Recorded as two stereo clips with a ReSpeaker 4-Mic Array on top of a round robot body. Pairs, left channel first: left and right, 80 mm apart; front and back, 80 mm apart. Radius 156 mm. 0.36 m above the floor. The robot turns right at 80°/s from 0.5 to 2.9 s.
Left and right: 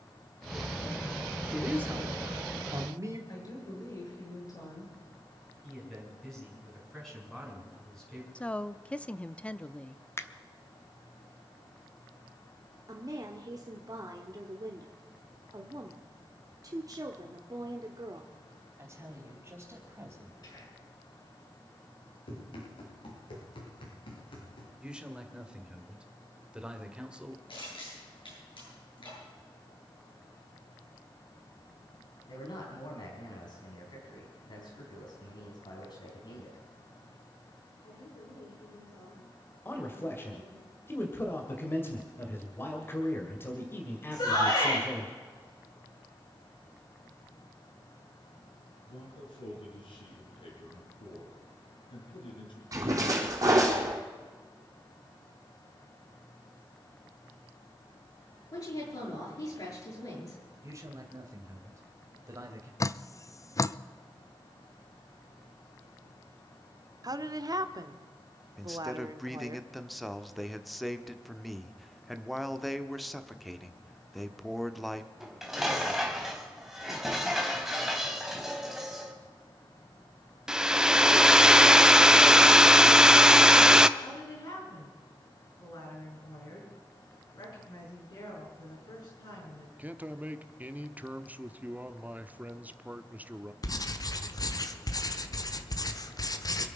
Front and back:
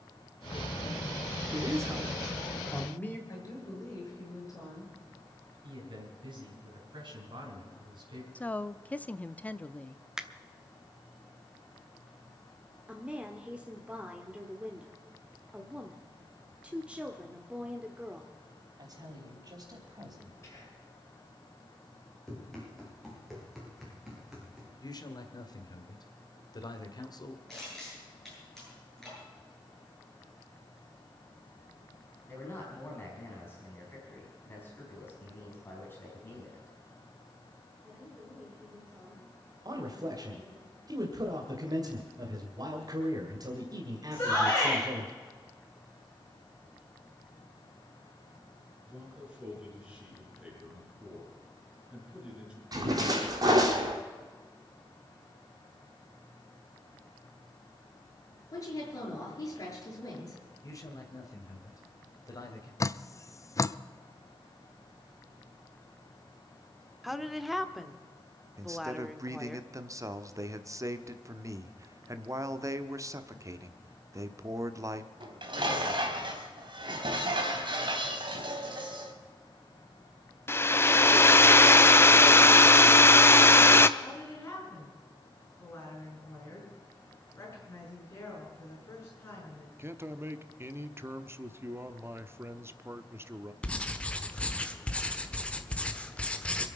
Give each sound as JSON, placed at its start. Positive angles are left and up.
{"t": 1.5, "sound": "a man speaking", "azimuth_deg": -170, "distance_m": 1.9}
{"t": 3.3, "sound": "a woman speaking", "azimuth_deg": 45, "distance_m": 7.5}
{"t": 5.6, "sound": "a man speaking", "azimuth_deg": 175, "distance_m": 5.0}
{"t": 8.3, "sound": "a woman speaking", "azimuth_deg": 40, "distance_m": 0.8}
{"t": 10.2, "sound": "a finger snap", "azimuth_deg": 105, "distance_m": 1.4}
{"t": 12.9, "sound": "a woman speaking", "azimuth_deg": -105, "distance_m": 1.5}
{"t": 18.8, "sound": "a woman speaking", "azimuth_deg": -145, "distance_m": 4.5}
{"t": 20.4, "sound": "whispering", "azimuth_deg": 55, "distance_m": 6.5}
{"t": 22.3, "sound": "running footsteps", "azimuth_deg": 85, "distance_m": 8.0}
{"t": 24.8, "sound": "a man speaking", "azimuth_deg": -15, "distance_m": 2.5}
{"t": 27.5, "sound": "crushing", "azimuth_deg": 85, "distance_m": 9.5}
{"t": 32.3, "sound": "a man speaking", "azimuth_deg": 65, "distance_m": 5.0}
{"t": 37.8, "sound": "a woman speaking", "azimuth_deg": 100, "distance_m": 9.5}
{"t": 39.6, "sound": "a man speaking", "azimuth_deg": 150, "distance_m": 2.5}
{"t": 44.1, "sound": "a shout", "azimuth_deg": 60, "distance_m": 9.0}
{"t": 48.9, "sound": "a man speaking", "azimuth_deg": 100, "distance_m": 6.0}
{"t": 52.7, "sound": "a splash", "azimuth_deg": -140, "distance_m": 4.0}
{"t": 58.5, "sound": "a woman speaking", "azimuth_deg": 50, "distance_m": 7.0}
{"t": 60.6, "sound": "a man speaking", "azimuth_deg": -40, "distance_m": 2.0}
{"t": 62.8, "sound": "dripping", "azimuth_deg": 45, "distance_m": 0.6}
{"t": 67.0, "sound": "a woman speaking", "azimuth_deg": -90, "distance_m": 1.4}
{"t": 68.6, "sound": "a man speaking", "azimuth_deg": 180, "distance_m": 1.3}
{"t": 75.2, "sound": "dishes clattering", "azimuth_deg": -175, "distance_m": 2.5}
{"t": 80.5, "sound": "a hair dryer", "azimuth_deg": -15, "distance_m": 0.9}
{"t": 84.0, "sound": "a woman speaking", "azimuth_deg": 60, "distance_m": 6.5}
{"t": 89.8, "sound": "a man speaking", "azimuth_deg": -145, "distance_m": 1.1}
{"t": 93.6, "sound": "writing", "azimuth_deg": 70, "distance_m": 1.5}